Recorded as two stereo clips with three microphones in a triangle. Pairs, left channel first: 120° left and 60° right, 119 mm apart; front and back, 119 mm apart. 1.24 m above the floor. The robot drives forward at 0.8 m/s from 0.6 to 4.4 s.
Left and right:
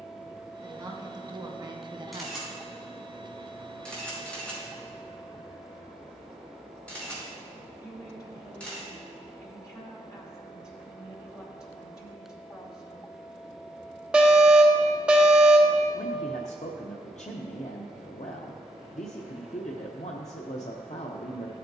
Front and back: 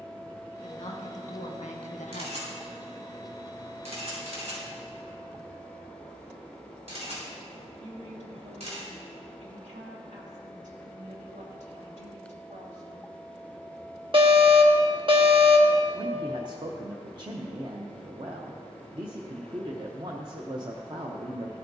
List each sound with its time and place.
0.6 s a woman speaking: 5° right, 2 m; by 2.5 s 10° right, 0.6 m
2.1 s a camera shutter: 150° right, 3.5 m; by 8.8 s 160° right, 5.5 m
7.8 s a woman speaking: straight behind, 2.5 m
14.1 s an alarm: 140° right, 1.2 m
15.9 s a man speaking: 130° left, 0.7 m